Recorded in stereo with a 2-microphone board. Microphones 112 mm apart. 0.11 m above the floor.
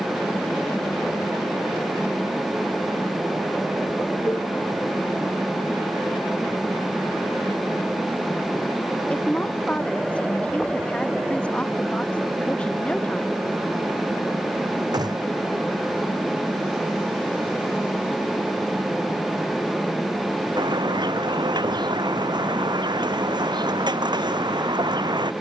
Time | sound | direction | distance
4.3 | a cowbell | 20° left (ahead or behind) | ?
9.1 | a woman speaking | 10° left (ahead or behind) | ?
14.9 | a gunshot | 40° right (ahead or behind) | ?
20.6 | a bird | 45° right (ahead or behind) | ?